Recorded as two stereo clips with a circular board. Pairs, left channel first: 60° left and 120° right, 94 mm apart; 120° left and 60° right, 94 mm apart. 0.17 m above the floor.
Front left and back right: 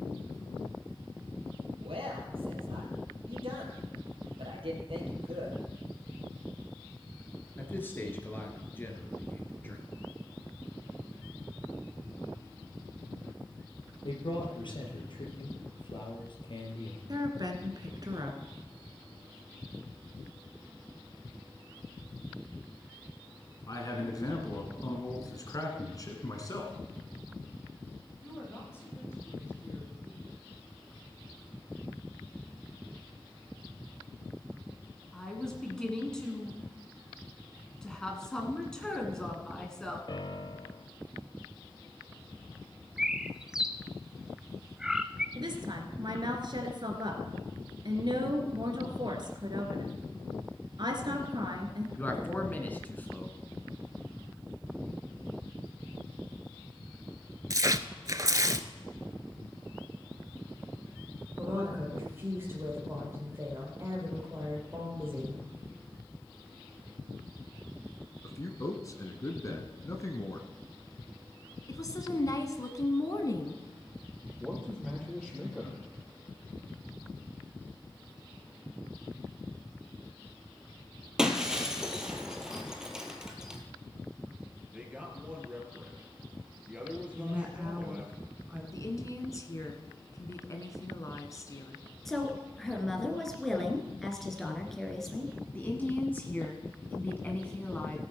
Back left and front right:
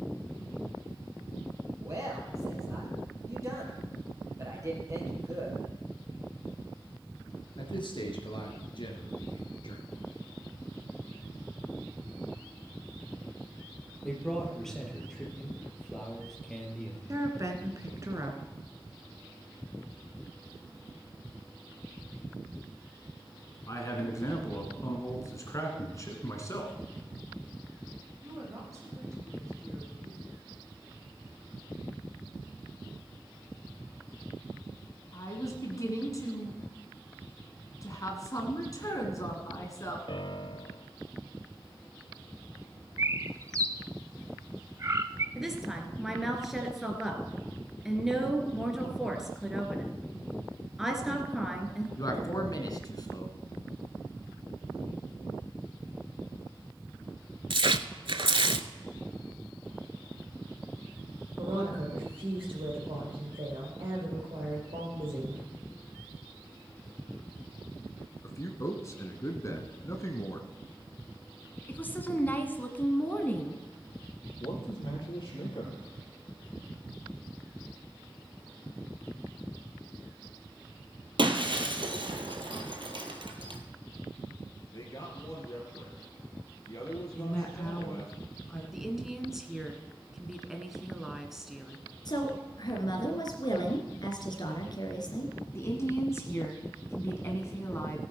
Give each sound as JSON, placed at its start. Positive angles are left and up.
{"t": 1.8, "sound": "a man speaking", "azimuth_deg": -110, "distance_m": 4.0}
{"t": 7.6, "sound": "a man speaking", "azimuth_deg": 125, "distance_m": 2.5}
{"t": 14.0, "sound": "a man speaking", "azimuth_deg": 35, "distance_m": 3.0}
{"t": 17.1, "sound": "a woman speaking", "azimuth_deg": -100, "distance_m": 2.0}
{"t": 23.7, "sound": "a man speaking", "azimuth_deg": 85, "distance_m": 2.0}
{"t": 28.2, "sound": "a woman speaking", "azimuth_deg": -5, "distance_m": 6.0}
{"t": 35.1, "sound": "a woman speaking", "azimuth_deg": 140, "distance_m": 2.0}
{"t": 40.1, "sound": "a piano", "azimuth_deg": 95, "distance_m": 0.7}
{"t": 43.0, "sound": "a bird", "azimuth_deg": -40, "distance_m": 0.7}
{"t": 45.4, "sound": "a woman speaking", "azimuth_deg": -145, "distance_m": 2.5}
{"t": 52.0, "sound": "a man speaking", "azimuth_deg": 125, "distance_m": 1.7}
{"t": 57.5, "sound": "tearing paper", "azimuth_deg": -75, "distance_m": 0.6}
{"t": 61.4, "sound": "a woman speaking", "azimuth_deg": -55, "distance_m": 5.0}
{"t": 68.2, "sound": "a man speaking", "azimuth_deg": 90, "distance_m": 1.3}
{"t": 71.7, "sound": "a woman speaking", "azimuth_deg": 65, "distance_m": 1.4}
{"t": 74.4, "sound": "a man speaking", "azimuth_deg": 150, "distance_m": 4.0}
{"t": 81.2, "sound": "breaking glass", "azimuth_deg": -35, "distance_m": 1.4}
{"t": 84.7, "sound": "a man speaking", "azimuth_deg": 160, "distance_m": 3.0}
{"t": 87.2, "sound": "a woman speaking", "azimuth_deg": 180, "distance_m": 1.8}
{"t": 88.7, "sound": "a woman speaking", "azimuth_deg": 25, "distance_m": 1.5}
{"t": 92.0, "sound": "a woman speaking", "azimuth_deg": 145, "distance_m": 2.0}
{"t": 95.5, "sound": "a woman speaking", "azimuth_deg": 110, "distance_m": 1.1}